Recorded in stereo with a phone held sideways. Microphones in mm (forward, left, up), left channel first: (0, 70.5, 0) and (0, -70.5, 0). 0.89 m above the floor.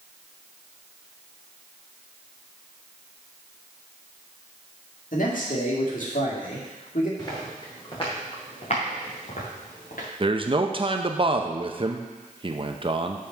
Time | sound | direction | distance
5.1 | a man speaking | 70° left (ahead or behind) | 2 m
7.2 | footsteps | 25° left (ahead or behind) | 4.5 m
10.2 | a man speaking | 40° right (ahead or behind) | 0.8 m